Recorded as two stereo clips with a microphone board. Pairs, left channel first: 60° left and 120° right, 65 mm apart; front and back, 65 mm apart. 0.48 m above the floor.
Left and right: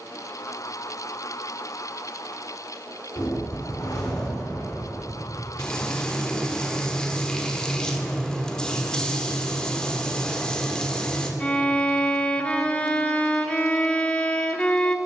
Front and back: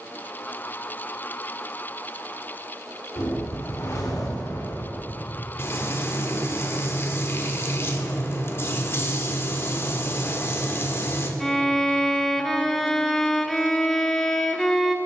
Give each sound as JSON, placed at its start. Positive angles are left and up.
{"t": 3.1, "sound": "a whoosh", "azimuth_deg": 35, "distance_m": 4.0}
{"t": 5.6, "sound": "frying", "azimuth_deg": -10, "distance_m": 1.4}
{"t": 11.4, "sound": "a violin", "azimuth_deg": 75, "distance_m": 0.9}